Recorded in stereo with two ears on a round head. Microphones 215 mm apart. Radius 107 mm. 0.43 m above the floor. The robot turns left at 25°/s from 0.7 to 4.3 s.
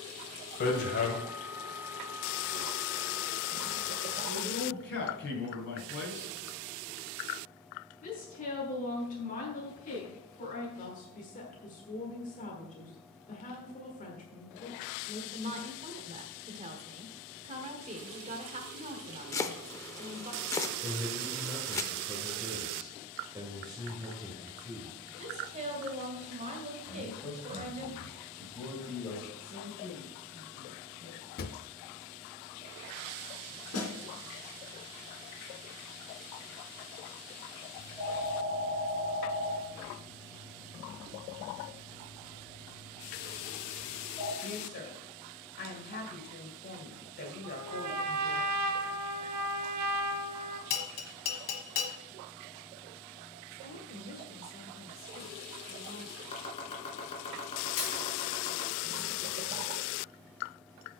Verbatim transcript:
Benjamin. A little cat came over to my place. This tail belonged to my little pig, for I thus beset with swarming savages, a handful of Frenchmen, with the mighty fun of that, he tells me. How I feel, we got a happy notion on it. And we'll see how to improve. This tail belongs to my little pig, for I know. Yes, sir. I am happy to inform you that we are going to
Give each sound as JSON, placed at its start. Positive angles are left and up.
{"t": 0.6, "sound": "hammering", "side_deg": 45, "distance_m": 2.0}
{"t": 4.2, "sound": "a man speaking", "side_deg": 50, "distance_m": 4.5}
{"t": 8.0, "sound": "a woman speaking", "side_deg": 35, "distance_m": 5.0}
{"t": 10.8, "sound": "a woman speaking", "side_deg": 35, "distance_m": 1.6}
{"t": 15.3, "sound": "a woman speaking", "side_deg": -30, "distance_m": 1.3}
{"t": 19.3, "sound": "chopping", "side_deg": 15, "distance_m": 0.6}
{"t": 20.8, "sound": "a man speaking", "side_deg": -20, "distance_m": 1.6}
{"t": 25.2, "sound": "a woman speaking", "side_deg": -35, "distance_m": 2.5}
{"t": 26.9, "sound": "a man speaking", "side_deg": 15, "distance_m": 3.0}
{"t": 29.4, "sound": "a woman speaking", "side_deg": 45, "distance_m": 4.0}
{"t": 31.4, "sound": "a drawer", "side_deg": 40, "distance_m": 0.6}
{"t": 33.7, "sound": "a snare drum", "side_deg": 80, "distance_m": 3.5}
{"t": 37.8, "sound": "a phone ringing", "side_deg": 25, "distance_m": 4.0}
{"t": 44.4, "sound": "a woman speaking", "side_deg": 45, "distance_m": 2.0}
{"t": 47.4, "sound": "a trumpet", "side_deg": -80, "distance_m": 0.7}
{"t": 50.7, "sound": "a bell", "side_deg": 40, "distance_m": 1.3}
{"t": 53.6, "sound": "a woman speaking", "side_deg": 40, "distance_m": 1.6}
{"t": 56.3, "sound": "chopping", "side_deg": 25, "distance_m": 1.9}
{"t": 57.7, "sound": "crushing", "side_deg": 70, "distance_m": 4.0}